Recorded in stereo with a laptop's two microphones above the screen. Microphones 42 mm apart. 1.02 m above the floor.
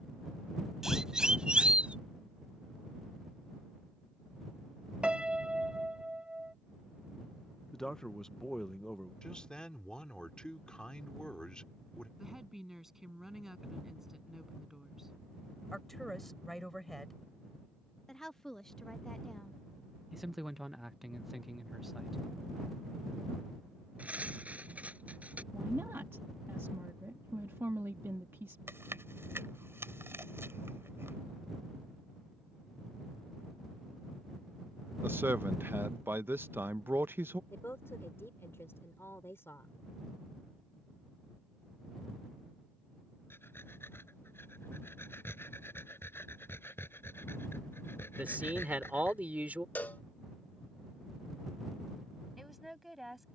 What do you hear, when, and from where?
0.8 s a siren: 10° right (ahead or behind); by 2.0 s 30° right (ahead or behind)
5.0 s a piano: 25° right (ahead or behind)
7.7 s a man speaking: 15° left (ahead or behind)
9.2 s a man speaking: 20° left (ahead or behind)
12.2 s a woman speaking: 10° right (ahead or behind)
15.7 s a woman speaking: 5° left (ahead or behind)
18.1 s a woman speaking: 10° left (ahead or behind)
20.1 s a man speaking: 5° right (ahead or behind)
24.0 s cutlery clinking: 35° right (ahead or behind)
25.5 s a woman speaking: 75° right (ahead or behind)
28.7 s chewing: 80° right
35.0 s a man speaking: 60° right (ahead or behind)
37.5 s a woman speaking: 85° left
43.3 s breathing: 65° left (ahead or behind)
48.2 s a man speaking: 40° right (ahead or behind)
49.8 s a cowbell: 40° left (ahead or behind)
52.4 s a woman speaking: centre (ahead or behind)